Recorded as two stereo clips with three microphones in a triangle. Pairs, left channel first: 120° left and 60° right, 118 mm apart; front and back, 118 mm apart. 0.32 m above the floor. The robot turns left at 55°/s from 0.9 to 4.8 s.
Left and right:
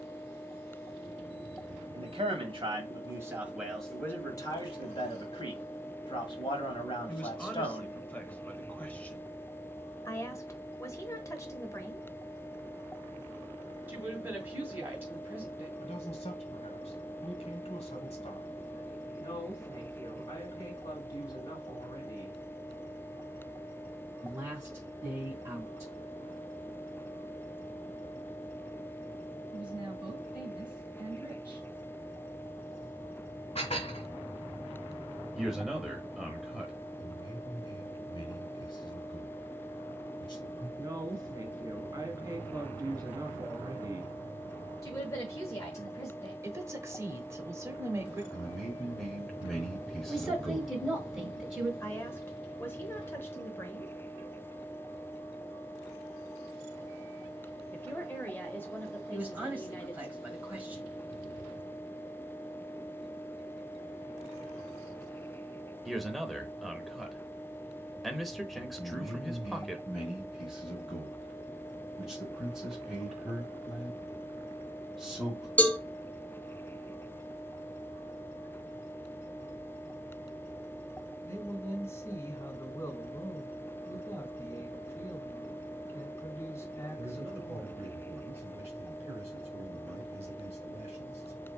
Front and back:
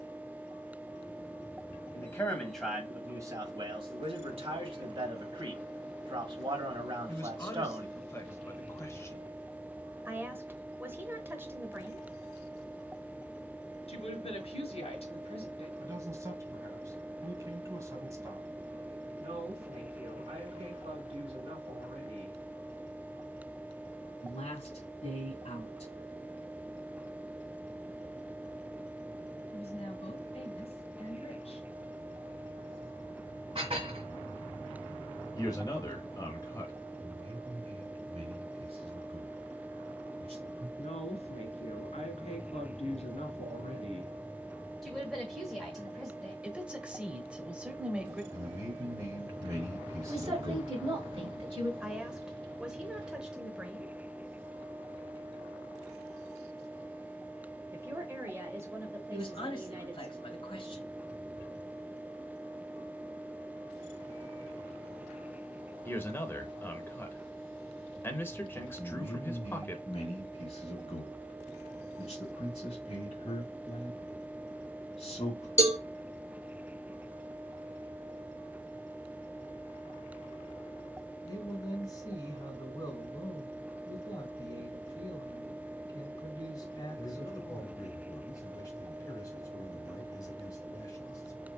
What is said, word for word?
In the Karaman tribe of New South Wales, the wizard retires to the bed of a creek, drops water on a round flat stone. Perplexed by the question. I asked, was he not touched in the brain? She would have been a Puseyite in the present day. It doesn't set, perhaps. We came to a sudden stop. No, Flaviel, I have paid love dues enough already. Last day out. He was now both famous and rich. Here's another uncut. No, thank you. I've paid love dues enough already. She would have been a Puseyite in the present day. If it succeeds, it will certainly make great. And the maiden named many pieces. We certainly did not think that you would. I asked, was he not touched in the brain? If your area is one of the places in the United States by the question. Here's another uncut. And Mister Jenks drew from his pocket many pieces of gold, which the princess paid her so. They will then see how the will alone, without the aid of feeling, can produce acts of another quality of importance in which the empiricists were in the right as against the rationalists.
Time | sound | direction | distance
1.9 | a man speaking | 55° right | 1.7 m
7.1 | a man speaking | 55° left | 1.0 m
10.1 | a woman speaking | 135° left | 1.1 m
13.9 | a woman speaking | 10° left | 2.5 m
15.8 | a man speaking | 120° left | 1.7 m
19.2 | a woman speaking | 155° left | 2 m
24.2 | a man speaking | straight ahead | 2.5 m
29.5 | a woman speaking | 15° left | 2.5 m
33.5 | dishes clattering | 145° left | 1.8 m
35.4 | a man speaking | 25° left | 1.1 m
37.0 | a man speaking | 165° left | 2 m
40.8 | a woman speaking | straight ahead | 2.5 m
44.8 | a woman speaking | 90° left | 1.7 m
46.4 | a woman speaking | 105° right | 1.0 m
48.3 | a man speaking | 150° right | 1.1 m
50.1 | a woman speaking | 140° right | 1.6 m
51.8 | a woman speaking | 110° left | 0.9 m
57.7 | a woman speaking | 160° left | 0.9 m
59.1 | a man speaking | 10° left | 2 m
65.8 | a man speaking | 30° left | 0.8 m
68.8 | a man speaking | 30° left | 2.0 m
75.6 | a cowbell | 160° right | 1.1 m
81.2 | a man speaking | 55° left | 3 m
87.0 | a man speaking | 15° right | 1.4 m